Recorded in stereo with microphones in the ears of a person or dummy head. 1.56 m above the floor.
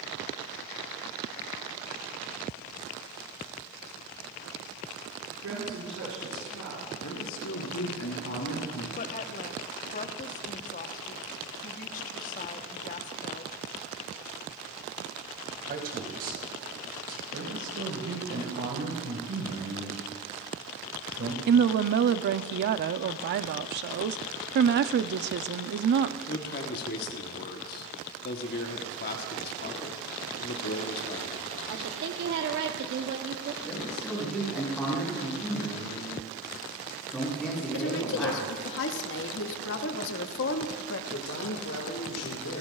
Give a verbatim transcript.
But at length, breathless and exhausted, he reached her side and gasped out, I told you so. There is still gift and honor from human. In the lamellibranchiata, or bivalve shells, hermaphroditism is not. No time is wasted in words. Elzevir had a clasp in his pocket, and the girl was right. I should think you had a right to do what you did. There is still a gift and honor from human. Don't fancy it. Whose brother was a reformed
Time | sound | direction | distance
5.4 | a woman speaking | 85° right | 6 m
7.0 | a man speaking | 85° left | 5 m
9.0 | a woman speaking | 45° left (ahead or behind) | 1.0 m
15.7 | a man speaking | 40° right (ahead or behind) | 2.5 m
17.3 | a man speaking | 70° right (ahead or behind) | 1.8 m
21.5 | a woman speaking | 50° right (ahead or behind) | 0.6 m
26.3 | a man speaking | 55° left (ahead or behind) | 1.1 m
31.7 | a woman speaking | 60° right (ahead or behind) | 0.9 m
33.6 | a man speaking | 5° left (ahead or behind) | 7 m
37.7 | a woman speaking | 65° left (ahead or behind) | 1.0 m
41.1 | a man speaking | 80° left | 1.8 m